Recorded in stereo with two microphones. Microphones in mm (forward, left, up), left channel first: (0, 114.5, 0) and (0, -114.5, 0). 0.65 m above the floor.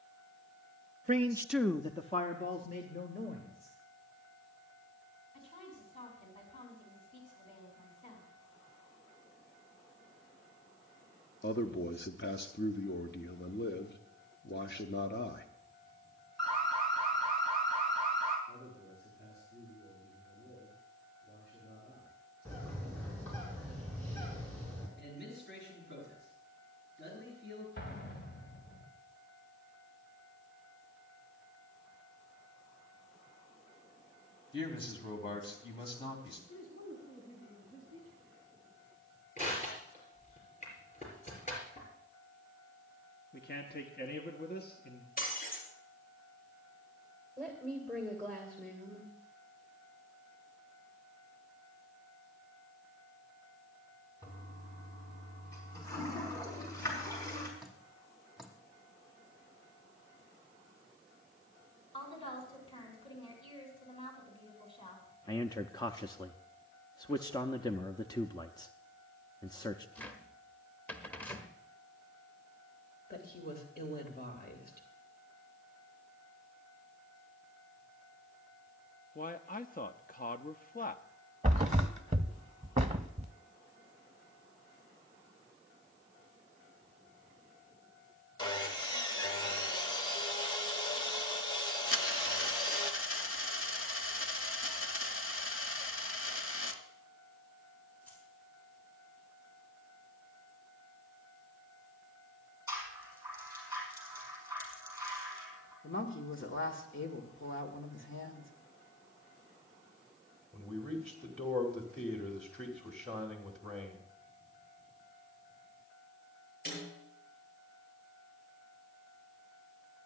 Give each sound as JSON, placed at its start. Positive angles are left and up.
{"t": 1.1, "sound": "a man speaking", "side_deg": -35, "distance_m": 0.6}
{"t": 5.3, "sound": "a woman speaking", "side_deg": 25, "distance_m": 6.0}
{"t": 11.4, "sound": "a man speaking", "side_deg": 50, "distance_m": 1.1}
{"t": 16.4, "sound": "an alarm", "side_deg": 0, "distance_m": 5.0}
{"t": 18.5, "sound": "a man speaking", "side_deg": 50, "distance_m": 7.5}
{"t": 22.4, "sound": "a bird", "side_deg": 10, "distance_m": 6.5}
{"t": 25.0, "sound": "a man speaking", "side_deg": 50, "distance_m": 8.0}
{"t": 27.8, "sound": "an explosion", "side_deg": 50, "distance_m": 3.0}
{"t": 34.5, "sound": "a man speaking", "side_deg": 25, "distance_m": 3.5}
{"t": 36.5, "sound": "a man speaking", "side_deg": 80, "distance_m": 5.5}
{"t": 39.4, "sound": "crushing", "side_deg": 35, "distance_m": 5.5}
{"t": 43.3, "sound": "a man speaking", "side_deg": 45, "distance_m": 1.3}
{"t": 45.2, "sound": "breaking glass", "side_deg": 40, "distance_m": 3.0}
{"t": 47.4, "sound": "a woman speaking", "side_deg": 5, "distance_m": 2.5}
{"t": 54.2, "sound": "a toilet flushing", "side_deg": 15, "distance_m": 4.0}
{"t": 57.6, "sound": "dripping", "side_deg": 0, "distance_m": 1.3}
{"t": 61.9, "sound": "a woman speaking", "side_deg": 20, "distance_m": 5.0}
{"t": 65.3, "sound": "a man speaking", "side_deg": 15, "distance_m": 0.6}
{"t": 70.0, "sound": "a cupboard door", "side_deg": 5, "distance_m": 1.3}
{"t": 73.1, "sound": "a woman speaking", "side_deg": 40, "distance_m": 3.0}
{"t": 79.2, "sound": "a man speaking", "side_deg": 40, "distance_m": 0.6}
{"t": 81.4, "sound": "a thud", "side_deg": -30, "distance_m": 0.8}
{"t": 88.4, "sound": "sawing", "side_deg": 20, "distance_m": 1.6}
{"t": 91.9, "sound": "a dropped coin", "side_deg": 60, "distance_m": 1.0}
{"t": 98.1, "sound": "keys jangling", "side_deg": 10, "distance_m": 4.0}
{"t": 102.7, "sound": "a rattle", "side_deg": -10, "distance_m": 5.5}
{"t": 105.8, "sound": "a woman speaking", "side_deg": 60, "distance_m": 2.0}
{"t": 110.5, "sound": "a man speaking", "side_deg": 5, "distance_m": 2.0}
{"t": 116.7, "sound": "a snare drum", "side_deg": 45, "distance_m": 9.5}